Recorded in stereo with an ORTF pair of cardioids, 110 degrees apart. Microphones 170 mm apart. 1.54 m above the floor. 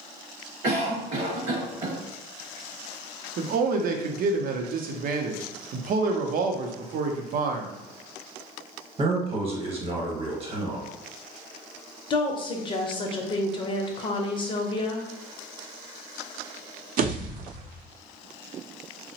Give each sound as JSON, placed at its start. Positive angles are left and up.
{"t": 0.6, "sound": "a cough", "azimuth_deg": -35, "distance_m": 1.0}
{"t": 3.4, "sound": "a man speaking", "azimuth_deg": -60, "distance_m": 0.6}
{"t": 9.0, "sound": "a man speaking", "azimuth_deg": -35, "distance_m": 1.1}
{"t": 12.1, "sound": "a woman speaking", "azimuth_deg": 30, "distance_m": 0.6}
{"t": 17.0, "sound": "a pop", "azimuth_deg": -55, "distance_m": 0.7}